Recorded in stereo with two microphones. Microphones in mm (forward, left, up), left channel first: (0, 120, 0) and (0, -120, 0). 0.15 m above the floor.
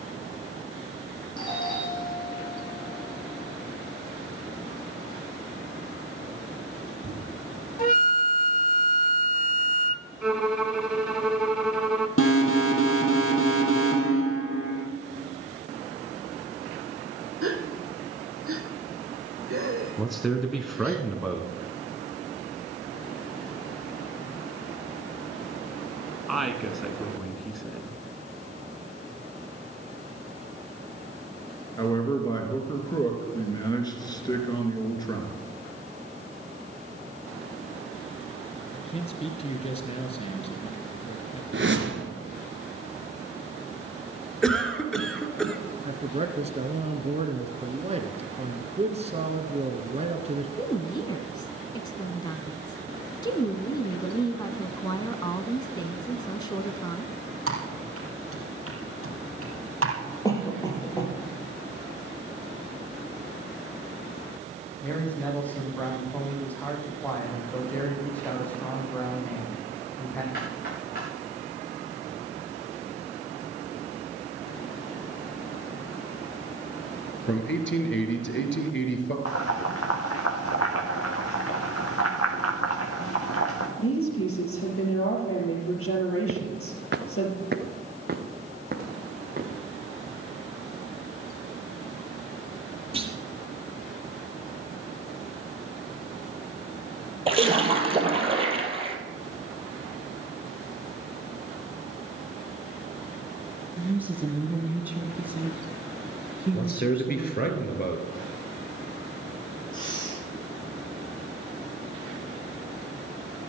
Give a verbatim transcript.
What's there to be frightened about? I guess I could wait, he said. However, by hook or crook, they managed to stick on the old tramp. I can't speak to you just now, Samson. After breakfast, I went on board and was delighted to find a good solid road right up to the... Two years! Exclaimed Douglas. Do you really believe I could acquire all these things in so short a time? Mary's nettlesome brown pony was hard to quiet until Jerry reached out a strong brown hand and petted her. From eighteen eighty to eighteen eighty-five... These pieces have been in our family for generations, said... Yours is a noble nature, he said. He What's there to be frightened about?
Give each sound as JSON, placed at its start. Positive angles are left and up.
{"t": 1.4, "sound": "a doorbell", "side_deg": 20, "distance_m": 7.5}
{"t": 7.8, "sound": "a flute", "side_deg": 35, "distance_m": 0.6}
{"t": 10.2, "sound": "a violin", "side_deg": -5, "distance_m": 1.4}
{"t": 12.2, "sound": "an alarm", "side_deg": 65, "distance_m": 2.5}
{"t": 17.4, "sound": "a gasp", "side_deg": -65, "distance_m": 1.9}
{"t": 20.0, "sound": "a man speaking", "side_deg": 0, "distance_m": 1.2}
{"t": 26.3, "sound": "a woman speaking", "side_deg": 0, "distance_m": 1.7}
{"t": 31.8, "sound": "a man speaking", "side_deg": 15, "distance_m": 2.5}
{"t": 38.7, "sound": "a man speaking", "side_deg": 25, "distance_m": 2.0}
{"t": 41.5, "sound": "a whoosh", "side_deg": -55, "distance_m": 1.9}
{"t": 44.4, "sound": "a cough", "side_deg": 0, "distance_m": 2.5}
{"t": 45.9, "sound": "a man speaking", "side_deg": -25, "distance_m": 1.5}
{"t": 50.6, "sound": "a woman speaking", "side_deg": 20, "distance_m": 1.0}
{"t": 57.5, "sound": "typing on a keyboard", "side_deg": -70, "distance_m": 4.0}
{"t": 60.2, "sound": "a cough", "side_deg": 15, "distance_m": 5.0}
{"t": 64.8, "sound": "a man speaking", "side_deg": 5, "distance_m": 5.0}
{"t": 70.3, "sound": "knocking", "side_deg": 40, "distance_m": 9.5}
{"t": 77.3, "sound": "a man speaking", "side_deg": 50, "distance_m": 2.5}
{"t": 79.2, "sound": "boiling", "side_deg": 85, "distance_m": 3.0}
{"t": 83.8, "sound": "a woman speaking", "side_deg": 65, "distance_m": 4.5}
{"t": 86.3, "sound": "footsteps", "side_deg": -50, "distance_m": 1.2}
{"t": 92.9, "sound": "a clunk", "side_deg": -25, "distance_m": 2.0}
{"t": 97.3, "sound": "a splash", "side_deg": -20, "distance_m": 2.0}
{"t": 103.8, "sound": "a woman speaking", "side_deg": -10, "distance_m": 1.1}
{"t": 106.5, "sound": "a man speaking", "side_deg": 40, "distance_m": 2.5}
{"t": 109.7, "sound": "breathing", "side_deg": 20, "distance_m": 9.5}